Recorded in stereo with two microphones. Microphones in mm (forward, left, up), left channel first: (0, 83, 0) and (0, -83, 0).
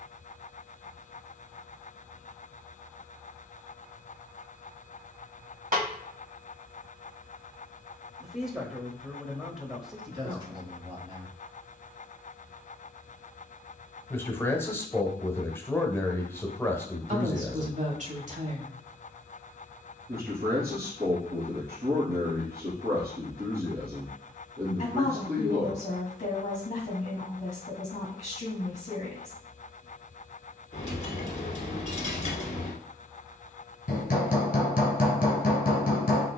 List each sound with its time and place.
5.7 s a snare drum: 55° right (ahead or behind), 1.8 m
8.2 s a man speaking: 5° right (ahead or behind), 1.1 m
10.1 s a man speaking: 30° right (ahead or behind), 1.9 m
14.1 s a man speaking: 15° left (ahead or behind), 0.9 m
17.1 s a woman speaking: 45° right (ahead or behind), 1.4 m
20.1 s a man speaking: 70° right (ahead or behind), 2 m
24.8 s a woman speaking: 45° left (ahead or behind), 2 m
30.7 s a dropped coin: 45° left (ahead or behind), 1.1 m
33.9 s hammering: 60° left (ahead or behind), 1.7 m